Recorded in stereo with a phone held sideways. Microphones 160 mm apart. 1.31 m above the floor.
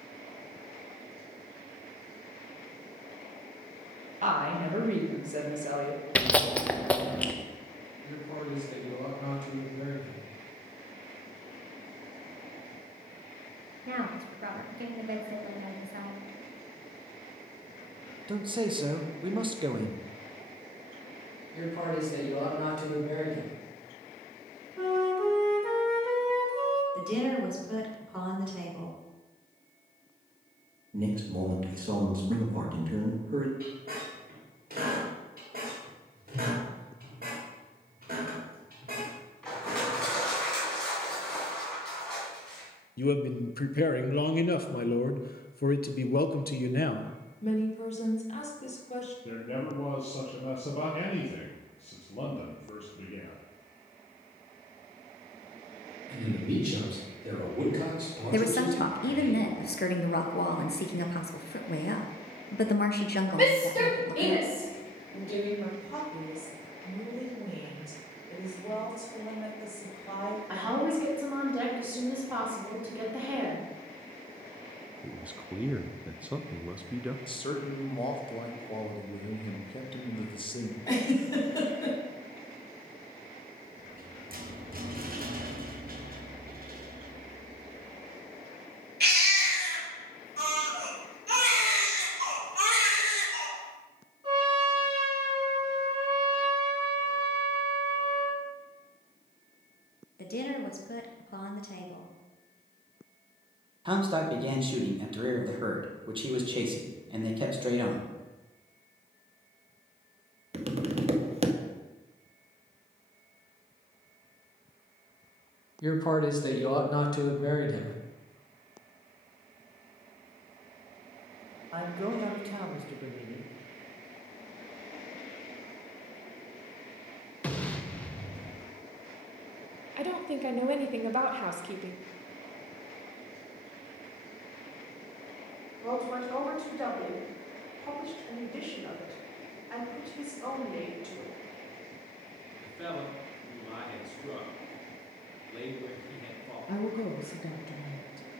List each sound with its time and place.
4.2 s a woman speaking: 50° right (ahead or behind), 1.4 m
6.2 s chewing: 10° left (ahead or behind), 0.6 m
8.0 s a man speaking: 50° left (ahead or behind), 2.5 m
13.9 s a woman speaking: 70° right (ahead or behind), 1.0 m
18.3 s a man speaking: 30° right (ahead or behind), 0.7 m
21.5 s a man speaking: 45° left (ahead or behind), 3.5 m
24.8 s a flute: centre (ahead or behind), 1.7 m
26.9 s a woman speaking: 10° right (ahead or behind), 3 m
30.9 s a man speaking: 60° right (ahead or behind), 1.7 m
33.6 s a squeak: 65° right (ahead or behind), 2 m
39.4 s crushing: 5° left (ahead or behind), 3 m
43.0 s a man speaking: 70° left (ahead or behind), 0.6 m
47.4 s a woman speaking: 45° left (ahead or behind), 1.2 m
49.2 s a man speaking: 40° left (ahead or behind), 1.0 m
56.1 s a man speaking: 60° right (ahead or behind), 3.5 m
58.3 s a woman speaking: 75° left (ahead or behind), 0.9 m
63.4 s a shout: 40° left (ahead or behind), 4 m
65.6 s a woman speaking: 20° left (ahead or behind), 3.5 m
70.5 s a woman speaking: 10° right (ahead or behind), 2.5 m
75.0 s a man speaking: 10° right (ahead or behind), 0.5 m
77.3 s a man speaking: 30° left (ahead or behind), 0.9 m
80.9 s a giggle: 20° left (ahead or behind), 1.8 m
83.8 s a rattle: 65° right (ahead or behind), 0.9 m
89.0 s a baby crying: 75° right (ahead or behind), 1.9 m
94.2 s a trumpet: 30° right (ahead or behind), 3 m
100.2 s a woman speaking: 70° left (ahead or behind), 0.9 m
103.8 s a man speaking: 30° right (ahead or behind), 1.3 m
110.5 s tapping: 40° right (ahead or behind), 0.5 m
115.8 s a man speaking: 25° left (ahead or behind), 1.0 m
121.7 s a man speaking: 35° right (ahead or behind), 1.2 m
127.4 s an explosion: 10° left (ahead or behind), 0.6 m
130.0 s a woman speaking: 45° right (ahead or behind), 0.6 m
135.8 s a woman speaking: 10° right (ahead or behind), 3 m
142.6 s a man speaking: 5° right (ahead or behind), 3 m
146.7 s a woman speaking: 70° left (ahead or behind), 0.7 m